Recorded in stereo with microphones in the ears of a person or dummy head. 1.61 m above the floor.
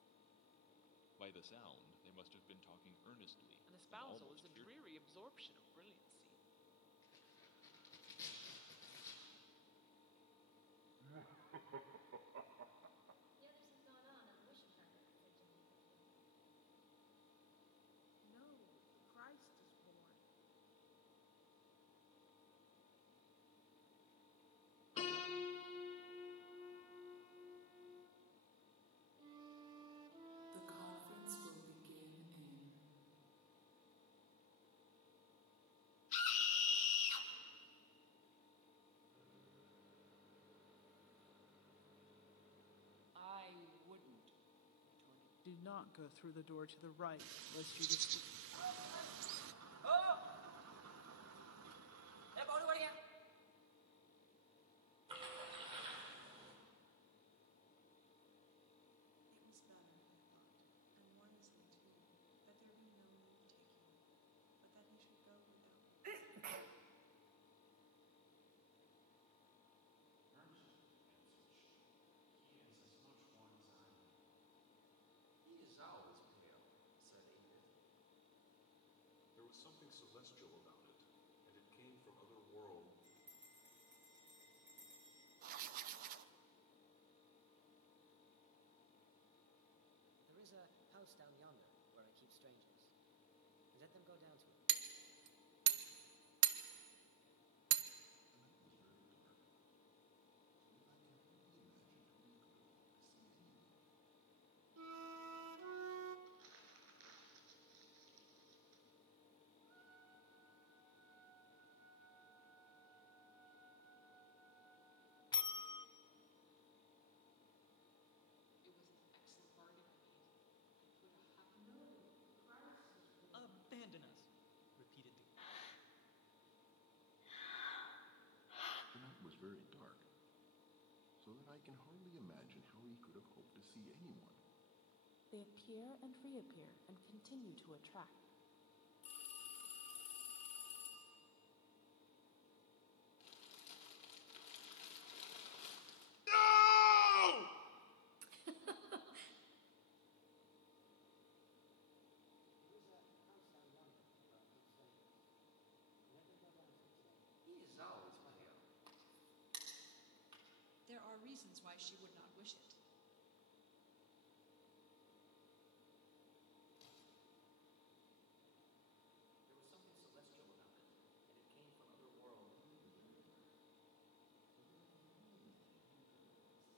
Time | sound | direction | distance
1.2 | a man speaking | 40° left (ahead or behind) | 0.8 m
3.7 | a woman speaking | centre (ahead or behind) | 0.8 m
7.0 | tearing paper | 15° left (ahead or behind) | 7 m
11.0 | laughter | 65° right (ahead or behind) | 1.4 m
13.4 | a woman speaking | 25° right (ahead or behind) | 7.5 m
18.2 | a woman speaking | 65° left (ahead or behind) | 1.0 m
25.0 | a piano | 35° left (ahead or behind) | 4.5 m
29.2 | a flute | 25° right (ahead or behind) | 1.4 m
30.5 | a woman speaking | 65° right (ahead or behind) | 4.5 m
36.1 | a scream | 40° left (ahead or behind) | 3.5 m
39.1 | a microwave | 15° right (ahead or behind) | 5.5 m
43.1 | a woman speaking | 30° right (ahead or behind) | 1.6 m
45.5 | a woman speaking | 65° left (ahead or behind) | 0.7 m
47.2 | a bird | 75° right (ahead or behind) | 0.9 m
48.5 | a shout | 85° right | 1.8 m
55.1 | a splash | 30° right (ahead or behind) | 7.5 m
59.3 | a woman speaking | 75° right (ahead or behind) | 3 m
66.0 | a sneeze | 45° right (ahead or behind) | 2 m
70.3 | a man speaking | 30° right (ahead or behind) | 8.5 m
75.5 | a woman speaking | 70° right (ahead or behind) | 5 m
79.4 | a man speaking | 15° left (ahead or behind) | 5 m
83.0 | a bell | 10° right (ahead or behind) | 2.5 m
85.4 | writing | 50° right (ahead or behind) | 1.0 m
90.2 | a man speaking | 65° right (ahead or behind) | 1.6 m
94.7 | hammering | 75° right (ahead or behind) | 1.1 m
98.3 | a man speaking | 80° right | 7.5 m
104.8 | a flute | 80° right | 1.8 m
106.3 | crumpling | 65° right (ahead or behind) | 4 m
109.6 | a trumpet | 85° right | 4.5 m
115.3 | a bell | 25° left (ahead or behind) | 0.7 m
118.6 | a woman speaking | 25° left (ahead or behind) | 5 m
121.5 | a woman speaking | 20° right (ahead or behind) | 9 m
123.3 | a man speaking | 60° left (ahead or behind) | 1.4 m
125.4 | breathing | 35° left (ahead or behind) | 1.6 m
128.9 | a man speaking | 5° right (ahead or behind) | 1.2 m
135.3 | a woman speaking | 20° left (ahead or behind) | 0.9 m
139.0 | a phone ringing | 30° left (ahead or behind) | 2 m
143.2 | crumpling | 40° left (ahead or behind) | 3 m
146.3 | a scream | 50° left (ahead or behind) | 1.2 m
148.2 | a giggle | 35° right (ahead or behind) | 1.0 m
152.6 | a man speaking | 30° left (ahead or behind) | 4 m
157.5 | a woman speaking | 50° right (ahead or behind) | 4 m
158.9 | a crack | 20° right (ahead or behind) | 3.5 m
160.9 | a woman speaking | 45° right (ahead or behind) | 2.5 m
166.8 | an explosion | 35° left (ahead or behind) | 6.5 m
169.5 | a man speaking | 30° right (ahead or behind) | 6 m
172.6 | a man speaking | 90° right | 7 m